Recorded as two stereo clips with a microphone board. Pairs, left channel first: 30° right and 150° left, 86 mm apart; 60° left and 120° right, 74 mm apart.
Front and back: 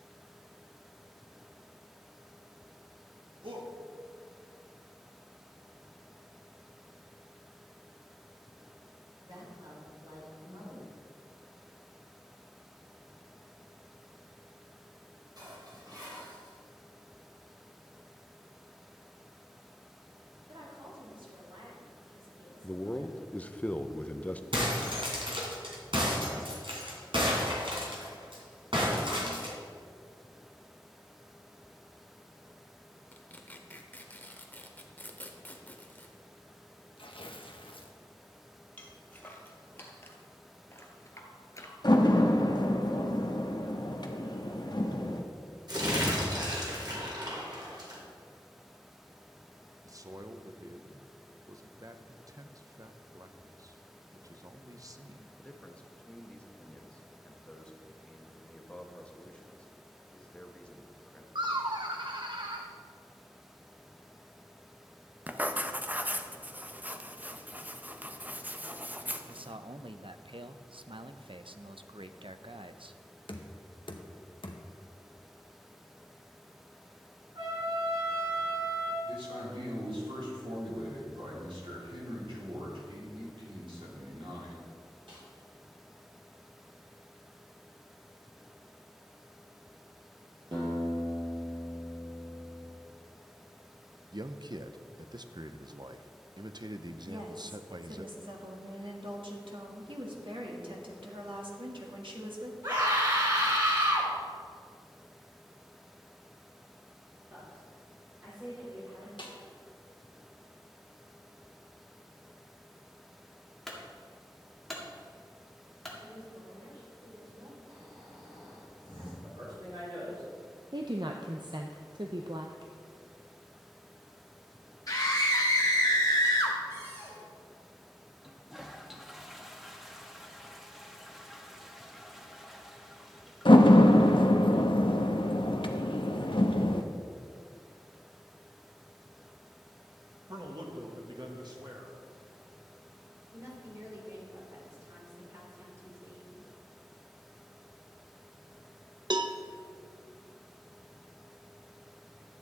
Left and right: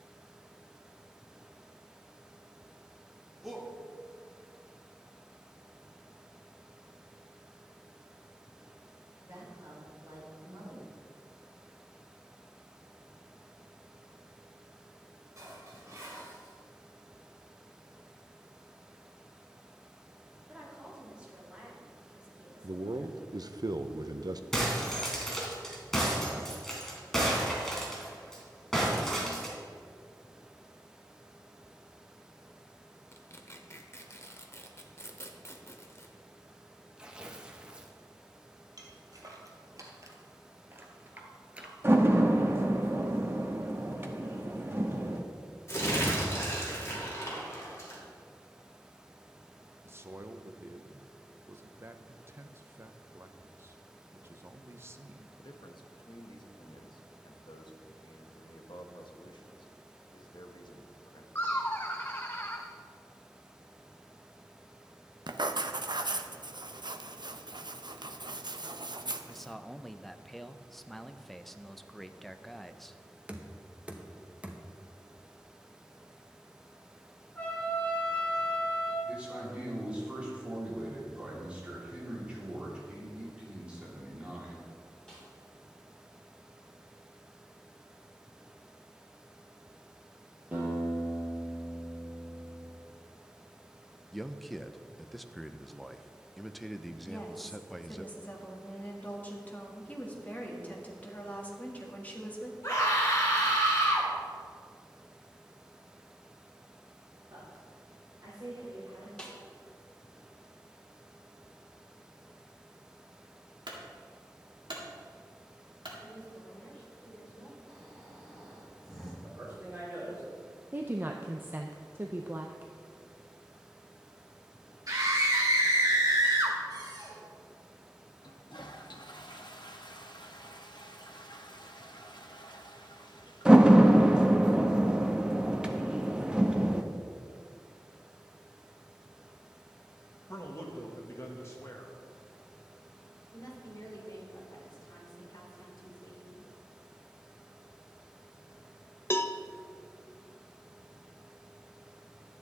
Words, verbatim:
Bu. That sounds like money. But I told him to relax. The world is filled with industrial. Soil that they lived was that intense fat blackness which is always seen. The difference between these opinions and those contained in the above resolutions is their reason for presence. I saw only that pale, smiling face and those great dark eyes. This idea was first formulated by Mister Henry George in eighteen seventy-nine. Young Kit, at this period of his life, imitated the example yes, set by his... Yes, Missus Evelyn in an indulgent tone. He was very attentive to her last winter when she was with... I say that you haven't. The first thing I noticed. They do not consent to be black. To swear. Nothing nearly big about that as far as the outside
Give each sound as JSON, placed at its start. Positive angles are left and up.
{"t": 3.4, "sound": "a shout", "azimuth_deg": 155, "distance_m": 1.8}
{"t": 9.2, "sound": "a woman speaking", "azimuth_deg": -170, "distance_m": 3.5}
{"t": 15.4, "sound": "dishes clattering", "azimuth_deg": -170, "distance_m": 3.0}
{"t": 20.5, "sound": "a woman speaking", "azimuth_deg": 165, "distance_m": 2.5}
{"t": 22.6, "sound": "a man speaking", "azimuth_deg": -105, "distance_m": 0.6}
{"t": 24.5, "sound": "breaking glass", "azimuth_deg": 145, "distance_m": 2.5}
{"t": 33.1, "sound": "tearing paper", "azimuth_deg": 30, "distance_m": 0.9}
{"t": 37.0, "sound": "tearing paper", "azimuth_deg": -40, "distance_m": 0.9}
{"t": 38.8, "sound": "footsteps", "azimuth_deg": -100, "distance_m": 2.0}
{"t": 41.8, "sound": "a door slam", "azimuth_deg": -60, "distance_m": 0.9}
{"t": 45.7, "sound": "crumpling", "azimuth_deg": 115, "distance_m": 2.5}
{"t": 49.8, "sound": "a man speaking", "azimuth_deg": -170, "distance_m": 0.7}
{"t": 55.4, "sound": "a man speaking", "azimuth_deg": 45, "distance_m": 1.0}
{"t": 61.4, "sound": "laughter", "azimuth_deg": 120, "distance_m": 0.5}
{"t": 65.3, "sound": "writing", "azimuth_deg": -140, "distance_m": 0.6}
{"t": 69.3, "sound": "a man speaking", "azimuth_deg": 150, "distance_m": 0.5}
{"t": 73.3, "sound": "knocking", "azimuth_deg": -45, "distance_m": 0.8}
{"t": 77.3, "sound": "a trumpet", "azimuth_deg": 130, "distance_m": 3.0}
{"t": 79.1, "sound": "a man speaking", "azimuth_deg": 165, "distance_m": 3.5}
{"t": 85.1, "sound": "a snare drum", "azimuth_deg": 140, "distance_m": 4.5}
{"t": 90.5, "sound": "a guitar", "azimuth_deg": 175, "distance_m": 3.5}
{"t": 94.1, "sound": "a man speaking", "azimuth_deg": 150, "distance_m": 0.5}
{"t": 97.1, "sound": "a woman speaking", "azimuth_deg": 130, "distance_m": 1.7}
{"t": 102.6, "sound": "a scream", "azimuth_deg": 110, "distance_m": 4.5}
{"t": 107.3, "sound": "a woman speaking", "azimuth_deg": -155, "distance_m": 3.5}
{"t": 109.2, "sound": "a snare drum", "azimuth_deg": -15, "distance_m": 1.6}
{"t": 113.7, "sound": "a clunk", "azimuth_deg": -115, "distance_m": 2.0}
{"t": 116.0, "sound": "a woman speaking", "azimuth_deg": 130, "distance_m": 4.0}
{"t": 117.7, "sound": "snoring", "azimuth_deg": 155, "distance_m": 4.0}
{"t": 119.2, "sound": "a man speaking", "azimuth_deg": 180, "distance_m": 3.5}
{"t": 120.7, "sound": "a woman speaking", "azimuth_deg": 180, "distance_m": 0.6}
{"t": 124.9, "sound": "a scream", "azimuth_deg": -80, "distance_m": 0.8}
{"t": 126.7, "sound": "a cupboard door", "azimuth_deg": -150, "distance_m": 4.0}
{"t": 128.2, "sound": "a toilet flushing", "azimuth_deg": 65, "distance_m": 0.9}
{"t": 133.4, "sound": "a door slam", "azimuth_deg": -40, "distance_m": 0.7}
{"t": 140.3, "sound": "a man speaking", "azimuth_deg": 115, "distance_m": 1.3}
{"t": 143.3, "sound": "a woman speaking", "azimuth_deg": 95, "distance_m": 3.0}
{"t": 149.1, "sound": "a cowbell", "azimuth_deg": 120, "distance_m": 0.5}